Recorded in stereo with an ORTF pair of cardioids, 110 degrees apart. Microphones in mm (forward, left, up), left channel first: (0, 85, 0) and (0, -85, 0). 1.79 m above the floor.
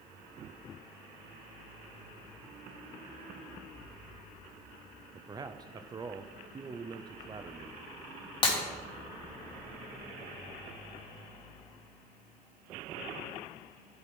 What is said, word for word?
But perhaps, after all, he only meant to flatter me.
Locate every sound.
5.1 s a man speaking: 25° right, 0.7 m
8.4 s breaking glass: 35° left, 3 m